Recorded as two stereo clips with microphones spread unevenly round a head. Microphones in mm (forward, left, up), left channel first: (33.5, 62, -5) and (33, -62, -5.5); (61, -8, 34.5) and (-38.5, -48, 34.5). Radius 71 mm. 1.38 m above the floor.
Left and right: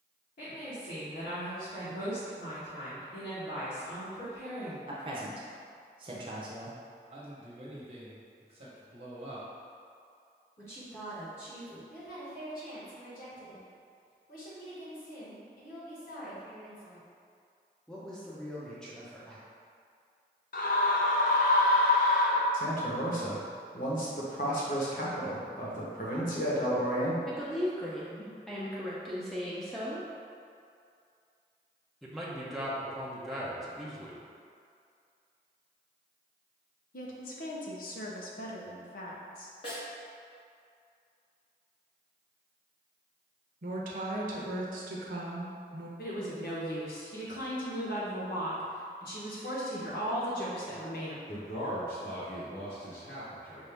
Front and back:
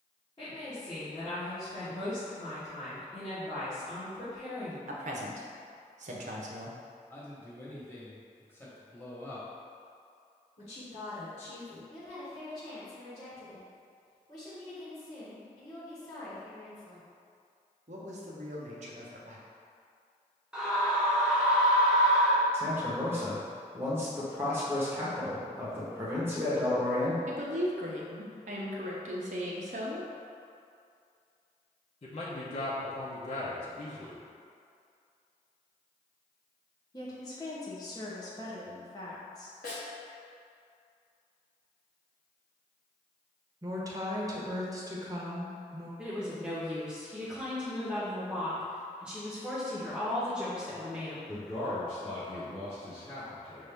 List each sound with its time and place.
0.4 s a woman speaking: 85° left, 1.4 m
4.9 s a man speaking: 150° right, 0.7 m
7.1 s a man speaking: 55° right, 1.1 m
10.6 s a woman speaking: 20° left, 1.4 m
11.9 s a woman speaking: 80° left, 1.8 m
17.9 s a man speaking: 175° left, 0.8 m
20.5 s a scream: 120° left, 0.5 m
22.5 s a man speaking: 130° left, 1.0 m
27.3 s a woman speaking: straight behind, 0.7 m
32.0 s a man speaking: straight ahead, 0.8 m
36.9 s a woman speaking: 85° left, 0.8 m
39.6 s a snare drum: 45° left, 1.5 m
43.6 s a woman speaking: 100° right, 0.8 m
46.0 s a woman speaking: 120° left, 1.0 m
51.3 s a man speaking: 90° left, 1.3 m